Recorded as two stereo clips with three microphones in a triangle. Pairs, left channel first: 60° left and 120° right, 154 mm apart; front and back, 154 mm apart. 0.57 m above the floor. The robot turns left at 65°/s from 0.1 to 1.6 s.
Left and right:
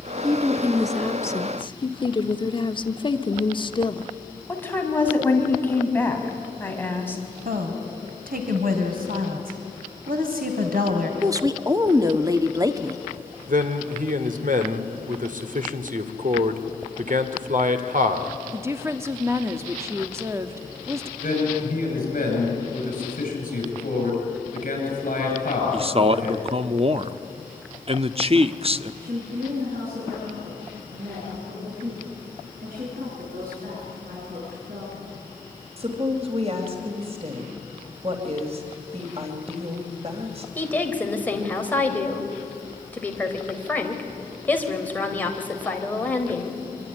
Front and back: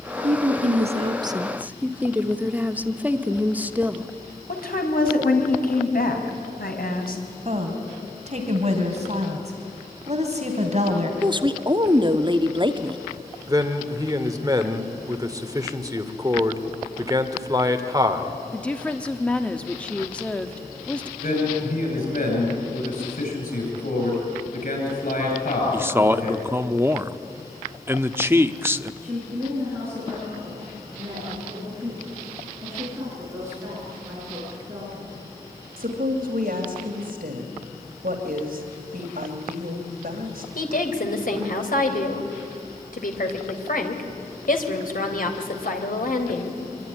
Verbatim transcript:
Even in his absence, he pleaded with her to have some faith in him still. What time was it when he came back? I asked. Oh, take him with her silence. Let us see if Adele were... Of course, we all know Lady Blakeney. Then he and his men, with a sufficiency of cord, began to fly it high. The difference of manners which he observed was... Then he and his men, with a sufficiency of cord, began to fly it high. He saw it become warm, and the cheeks... Suppose we ask instead, what is the ideal balance? He digs in the same house I do. To be perfectly frank, his rooms are on the opposite side of the landing.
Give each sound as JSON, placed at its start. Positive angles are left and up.
{"t": 0.2, "sound": "a woman speaking", "azimuth_deg": -170, "distance_m": 1.1}
{"t": 4.5, "sound": "a woman speaking", "azimuth_deg": -15, "distance_m": 4.0}
{"t": 7.5, "sound": "a woman speaking", "azimuth_deg": -135, "distance_m": 3.0}
{"t": 11.2, "sound": "a woman speaking", "azimuth_deg": -165, "distance_m": 1.1}
{"t": 13.5, "sound": "a man speaking", "azimuth_deg": -115, "distance_m": 2.0}
{"t": 18.5, "sound": "a woman speaking", "azimuth_deg": -70, "distance_m": 1.2}
{"t": 21.2, "sound": "a man speaking", "azimuth_deg": 25, "distance_m": 9.5}
{"t": 25.7, "sound": "a man speaking", "azimuth_deg": -115, "distance_m": 0.8}
{"t": 29.0, "sound": "a woman speaking", "azimuth_deg": -105, "distance_m": 7.5}
{"t": 35.8, "sound": "a woman speaking", "azimuth_deg": -165, "distance_m": 2.5}
{"t": 40.5, "sound": "a woman speaking", "azimuth_deg": -20, "distance_m": 3.0}